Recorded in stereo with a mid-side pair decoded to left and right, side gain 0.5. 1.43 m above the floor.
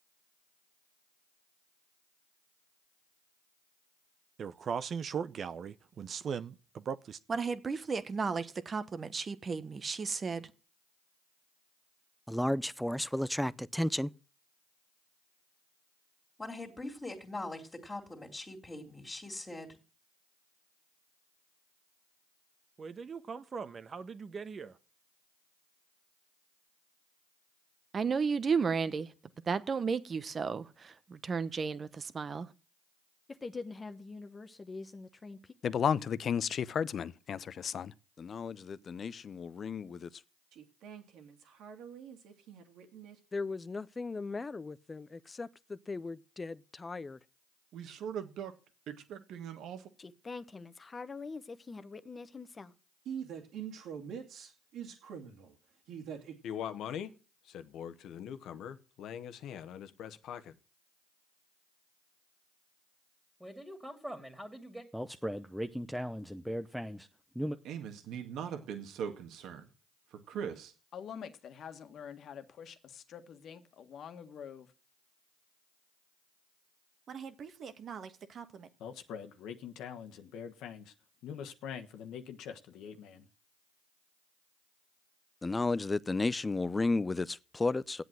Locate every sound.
4.4 s a man speaking: 50° right, 0.6 m
7.3 s a woman speaking: 35° right, 1.1 m
12.3 s a man speaking: straight ahead, 0.5 m
16.4 s a woman speaking: 15° left, 2.5 m
22.8 s a man speaking: 35° right, 1.1 m
27.9 s a woman speaking: 35° right, 0.9 m
33.3 s a woman speaking: 25° left, 1.0 m
35.6 s a man speaking: 45° left, 0.7 m
38.2 s a man speaking: 40° left, 0.7 m
40.5 s a woman speaking: 70° right, 2.5 m
43.3 s a woman speaking: 20° left, 0.6 m
47.7 s a man speaking: 65° right, 1.6 m
50.0 s a woman speaking: 25° left, 1.2 m
53.0 s a man speaking: 70° right, 2.5 m
56.4 s a man speaking: 65° left, 1.1 m
63.4 s a man speaking: 5° right, 2.5 m
64.9 s a man speaking: straight ahead, 0.7 m
67.7 s a man speaking: 65° right, 1.7 m
70.9 s a woman speaking: 55° left, 1.6 m
77.1 s a woman speaking: 50° right, 1.4 m
78.8 s a man speaking: 70° left, 1.3 m
85.4 s a man speaking: 20° left, 0.5 m